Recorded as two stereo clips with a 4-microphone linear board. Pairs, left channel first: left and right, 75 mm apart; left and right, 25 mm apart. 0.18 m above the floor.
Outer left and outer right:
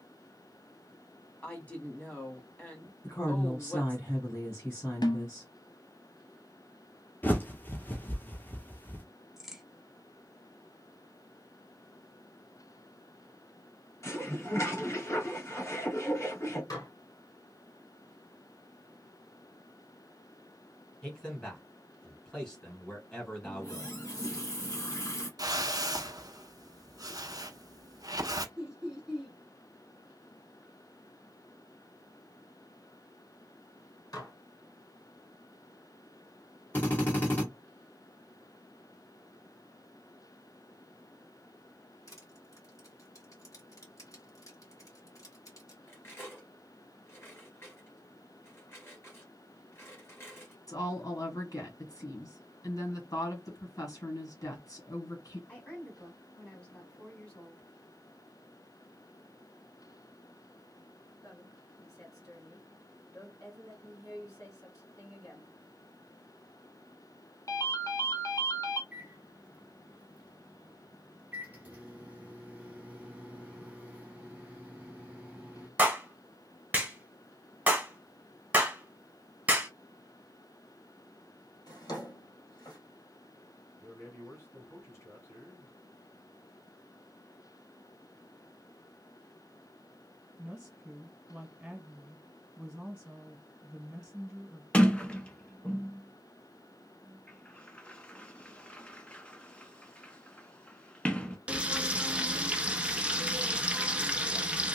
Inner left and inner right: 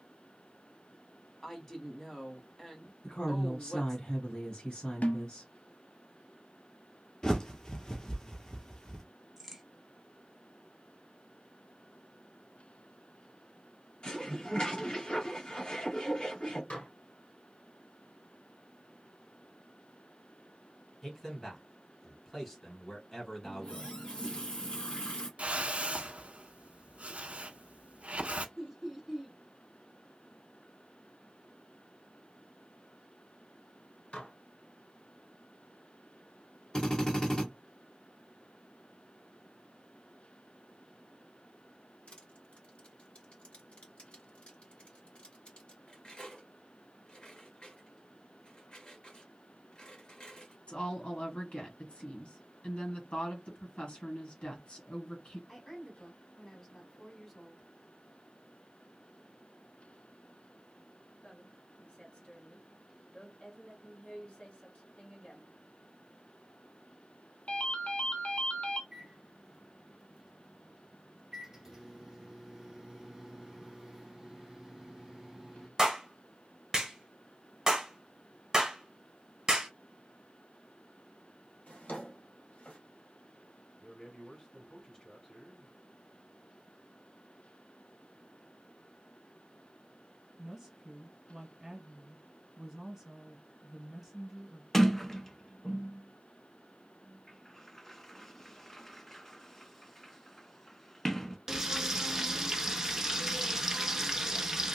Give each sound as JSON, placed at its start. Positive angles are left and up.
{"t": 1.4, "sound": "a woman speaking", "side_deg": 20, "distance_m": 1.3}
{"t": 3.0, "sound": "a woman speaking", "side_deg": 35, "distance_m": 1.7}
{"t": 5.0, "sound": "a snare drum", "side_deg": 75, "distance_m": 0.6}
{"t": 7.2, "sound": "a bird", "side_deg": 30, "distance_m": 0.9}
{"t": 9.4, "sound": "a crack", "side_deg": -5, "distance_m": 0.8}
{"t": 14.0, "sound": "dishes clattering", "side_deg": 40, "distance_m": 1.6}
{"t": 16.7, "sound": "dishes clattering", "side_deg": 55, "distance_m": 2.5}
{"t": 21.0, "sound": "a man speaking", "side_deg": 15, "distance_m": 2.0}
{"t": 23.4, "sound": "a running tap", "side_deg": 45, "distance_m": 1.7}
{"t": 25.4, "sound": "a whoosh", "side_deg": -55, "distance_m": 0.5}
{"t": 28.6, "sound": "laughter", "side_deg": -10, "distance_m": 1.1}
{"t": 34.1, "sound": "dishes clattering", "side_deg": 55, "distance_m": 2.0}
{"t": 36.7, "sound": "a drill", "side_deg": 30, "distance_m": 2.0}
{"t": 42.1, "sound": "crushing", "side_deg": 50, "distance_m": 2.5}
{"t": 45.9, "sound": "cutlery clinking", "side_deg": 35, "distance_m": 2.0}
{"t": 50.7, "sound": "a woman speaking", "side_deg": 50, "distance_m": 1.8}
{"t": 55.5, "sound": "a woman speaking", "side_deg": 20, "distance_m": 1.6}
{"t": 61.2, "sound": "a woman speaking", "side_deg": 45, "distance_m": 2.5}
{"t": 67.5, "sound": "a ringtone", "side_deg": 50, "distance_m": 0.8}
{"t": 68.9, "sound": "a microwave", "side_deg": -20, "distance_m": 1.0}
{"t": 75.8, "sound": "a clap", "side_deg": -20, "distance_m": 1.1}
{"t": 81.7, "sound": "a drawer", "side_deg": 65, "distance_m": 1.7}
{"t": 83.8, "sound": "a man speaking", "side_deg": 40, "distance_m": 1.7}
{"t": 90.4, "sound": "a woman speaking", "side_deg": -10, "distance_m": 1.2}
{"t": 94.7, "sound": "a sliding door", "side_deg": 15, "distance_m": 0.7}
{"t": 101.5, "sound": "frying", "side_deg": -20, "distance_m": 0.6}